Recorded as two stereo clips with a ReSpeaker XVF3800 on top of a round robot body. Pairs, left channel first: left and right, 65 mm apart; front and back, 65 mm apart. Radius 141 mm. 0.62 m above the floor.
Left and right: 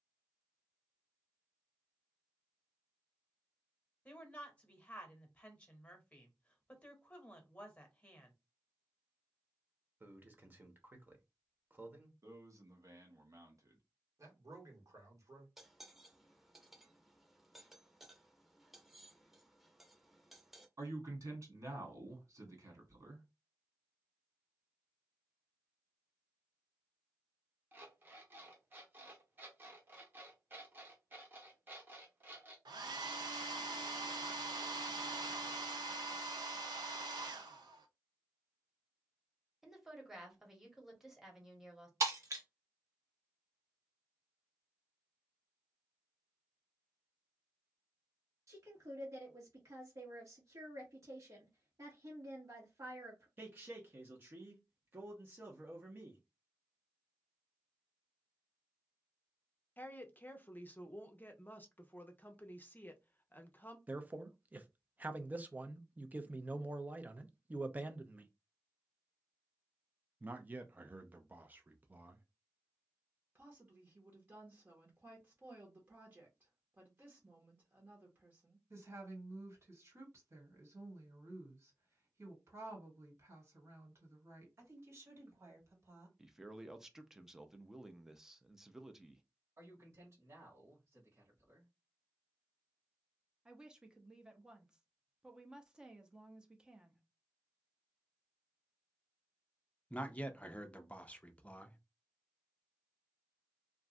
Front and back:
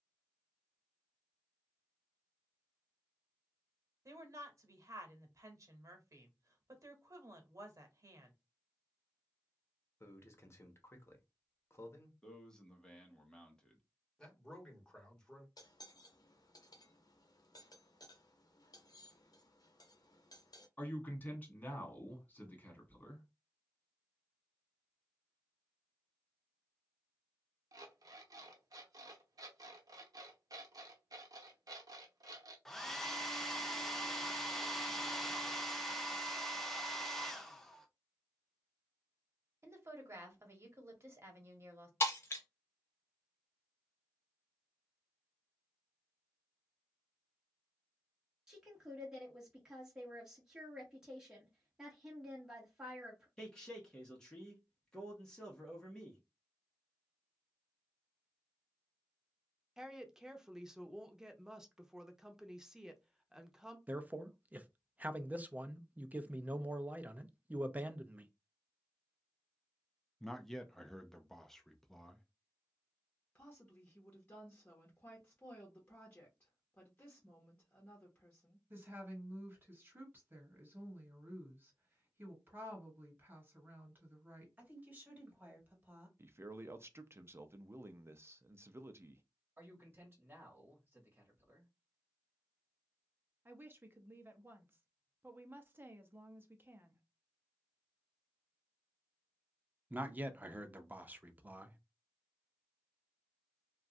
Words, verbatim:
They were not to be had in the pension Murphy, but their equivalent was at hand. Food is consumed quickly. Clothing? Those in the van were mounted. That Brogan crowd's run. Are you content now? Said the caterpillar. In the photograph of a eucalyptus avenue near Los She concluded that it was because they were of secure reputation, not hemmed in by the fire of... Shake, shake, hazel tree, gold and silver over me. Carry it carefully so it won't get mussed before the company see it, and come... Therefore, if, having this one, you give me no more light on it, you abandon me. Not yet, I heard the boss reply. Possibly he would have done so and quite spoiled the project. But at this moment, another person... His having moved his troops there is only a ruse. He will probably pass around to the right. I think you should inquire, Papa. He fairly outstripped himself in willingness and civility. Are you content now? Said the caterpillar. I wish we could leave at once, but we must stay as long as we can. Not yet, I heard the boss reply.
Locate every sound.
4.0 s a woman speaking: 160° left, 1.2 m
10.0 s a man speaking: 40° right, 1.1 m
12.2 s a man speaking: 75° right, 1.2 m
14.2 s a man speaking: 75° right, 1.7 m
15.6 s cutlery clinking: straight ahead, 0.9 m
20.8 s a man speaking: 60° right, 2.0 m
27.7 s an alarm clock: 150° right, 0.9 m
32.6 s a hair dryer: 85° right, 0.5 m
39.6 s a woman speaking: 170° right, 1.4 m
42.0 s breaking glass: 50° right, 0.7 m
48.5 s a woman speaking: 105° right, 1.5 m
53.4 s a man speaking: 70° right, 1.2 m
59.8 s a woman speaking: 110° left, 0.7 m
63.9 s a man speaking: 130° right, 0.6 m
70.2 s a man speaking: 80° right, 0.6 m
73.3 s a woman speaking: 55° right, 1.4 m
78.7 s a woman speaking: 125° right, 2.0 m
84.6 s a woman speaking: 120° right, 2.0 m
86.2 s a man speaking: 170° right, 0.7 m
89.6 s a man speaking: 130° right, 1.6 m
93.5 s a woman speaking: 155° right, 0.9 m
99.9 s a man speaking: 140° left, 0.7 m